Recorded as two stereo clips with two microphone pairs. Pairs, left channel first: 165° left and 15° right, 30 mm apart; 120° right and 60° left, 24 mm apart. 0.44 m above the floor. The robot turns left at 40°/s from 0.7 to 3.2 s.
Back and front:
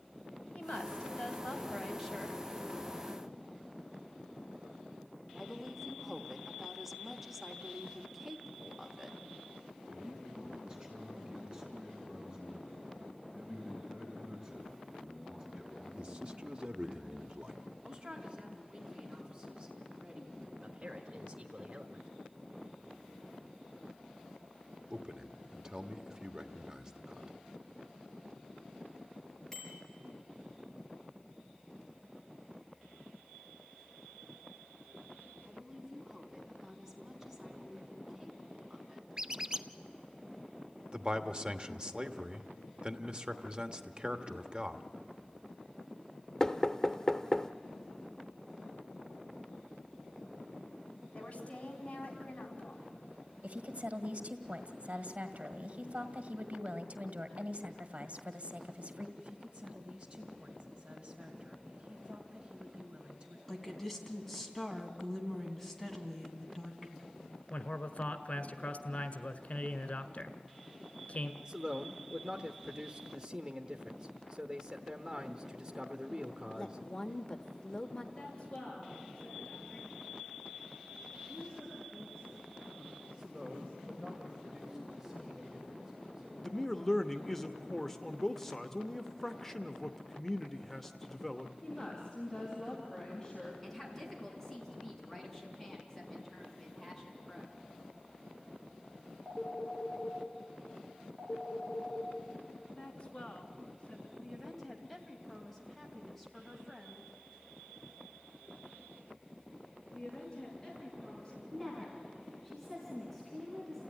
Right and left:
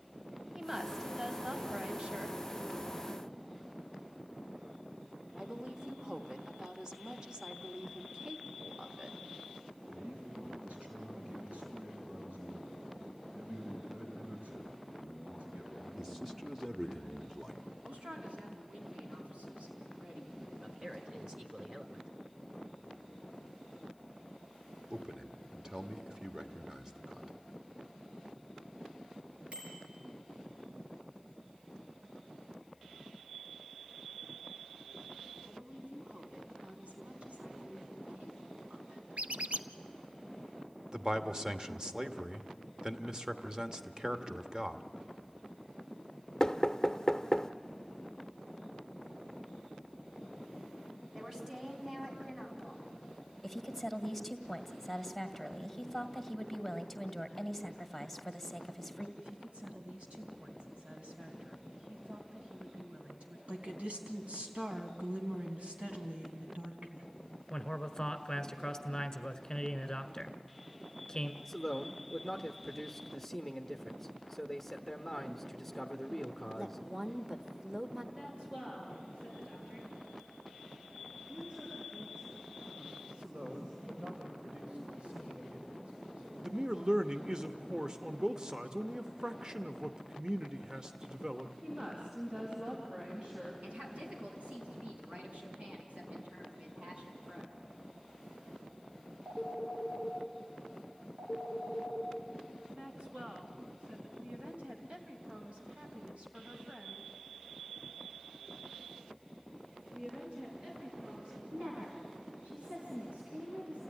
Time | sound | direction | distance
0.5 | a woman speaking | 145° left | 3 m
5.4 | a woman speaking | 65° left | 1.3 m
9.9 | a man speaking | 50° left | 7.5 m
16.0 | a man speaking | 10° right | 0.9 m
17.8 | a man speaking | 45° left | 4.5 m
20.6 | a man speaking | 25° left | 1.5 m
24.9 | a man speaking | 25° left | 1.6 m
29.5 | a bicycle bell | 95° left | 6.5 m
35.4 | a woman speaking | 65° left | 4 m
39.2 | a squeak | 55° left | 0.7 m
40.9 | a man speaking | 20° left | 1.1 m
46.4 | knocking | 150° right | 0.8 m
51.1 | a woman speaking | 130° left | 4 m
53.4 | a woman speaking | 30° right | 2.0 m
59.2 | a woman speaking | 45° left | 3 m
63.5 | a woman speaking | 85° left | 3.5 m
67.5 | a man speaking | 175° right | 1.4 m
71.4 | a man speaking | 40° right | 1.0 m
76.5 | a woman speaking | 120° left | 1.0 m
78.1 | a woman speaking | 110° left | 7.5 m
81.3 | a woman speaking | 105° left | 7.5 m
83.1 | a man speaking | 60° left | 2.5 m
86.4 | a man speaking | 100° left | 0.9 m
91.6 | a woman speaking | 105° left | 3.5 m
93.6 | a woman speaking | 85° left | 5.5 m
99.2 | a phone ringing | 70° left | 4.5 m
102.7 | a woman speaking | 115° left | 3.5 m
104.2 | a woman speaking | 85° left | 3 m
109.9 | a woman speaking | 105° left | 8 m
111.5 | a woman speaking | 80° left | 4 m